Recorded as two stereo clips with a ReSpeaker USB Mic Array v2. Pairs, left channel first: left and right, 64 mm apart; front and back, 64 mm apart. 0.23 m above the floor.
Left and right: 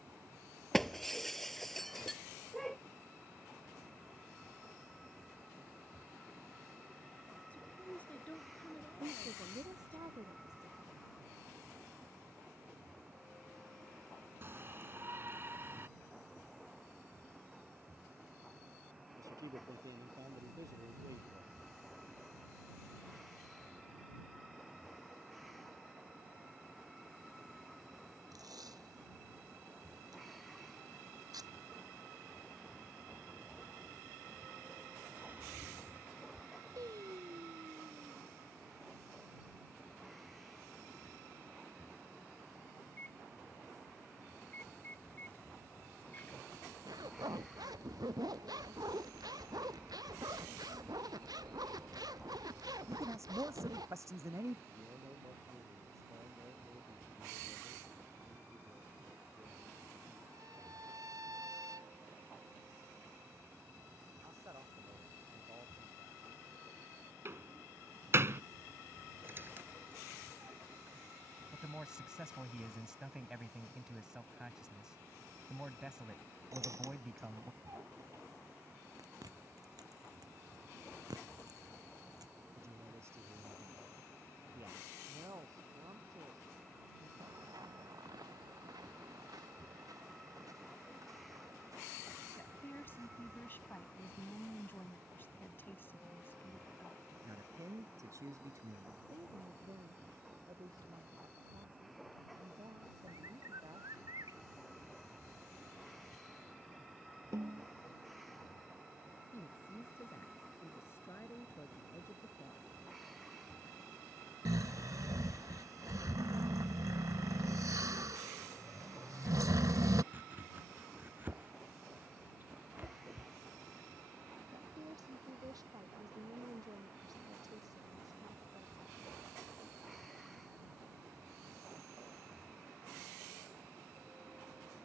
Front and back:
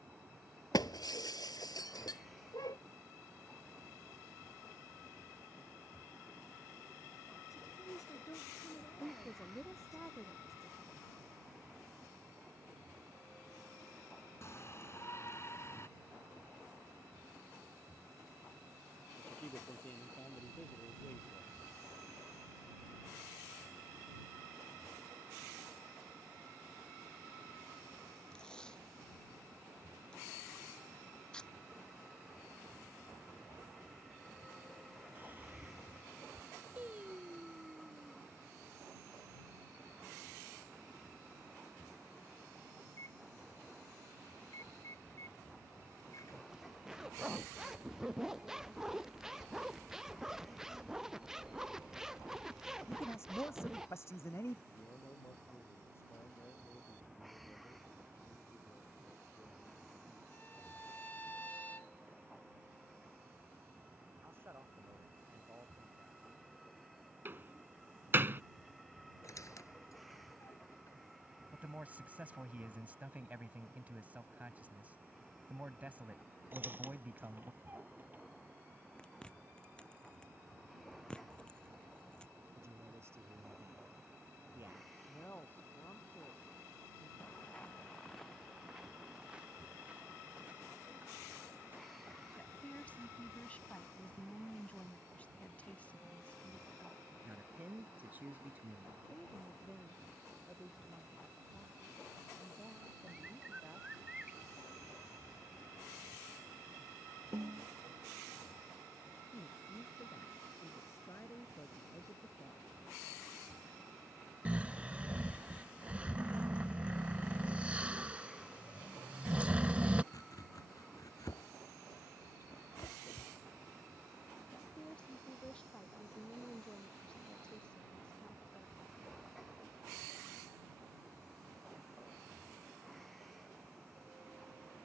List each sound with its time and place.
0.7 s breaking glass: 5° left
7.5 s a woman speaking: 25° left
9.0 s a woman speaking: 85° right
14.4 s a shout: 40° right
19.2 s a man speaking: 65° right
28.3 s tape being pulled: 80° right
35.1 s whispering: 130° right
36.8 s singing: 115° right
42.9 s a microwave: 30° left
46.5 s a zipper: 100° right
52.9 s a man speaking: 50° right
54.7 s a man speaking: 50° right
60.3 s a violin: 65° right
64.2 s a man speaking: 125° right
67.2 s a door slam: 130° right
69.2 s a squeak: 35° right
71.5 s a man speaking: 155° right
76.5 s a squeak: 120° right
79.0 s chewing: 75° right
82.5 s a man speaking: 130° right
84.9 s a woman speaking: 60° right
87.2 s footsteps: 60° right; by 93.4 s 125° right
92.4 s a woman speaking: 55° left
97.2 s a man speaking: 120° right
99.1 s a woman speaking: 95° right
103.1 s a bird: 105° right
107.3 s a snare drum: 125° right
109.3 s a woman speaking: 45° left
114.5 s snoring: 110° right
120.1 s chopping: 30° right
124.5 s a woman speaking: 75° right